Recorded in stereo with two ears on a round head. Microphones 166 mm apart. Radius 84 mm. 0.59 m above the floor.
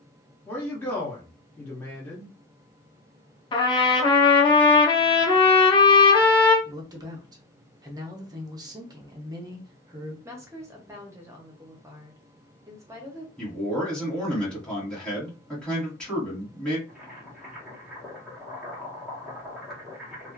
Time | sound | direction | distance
0.5 | a man speaking | 10° left (ahead or behind) | 0.6 m
3.5 | a trumpet | 25° left (ahead or behind) | 0.6 m
6.7 | a man speaking | 20° right (ahead or behind) | 0.7 m
10.2 | a woman speaking | 15° right (ahead or behind) | 0.7 m
13.4 | a man speaking | 5° left (ahead or behind) | 1.5 m
16.9 | boiling | centre (ahead or behind) | 1.1 m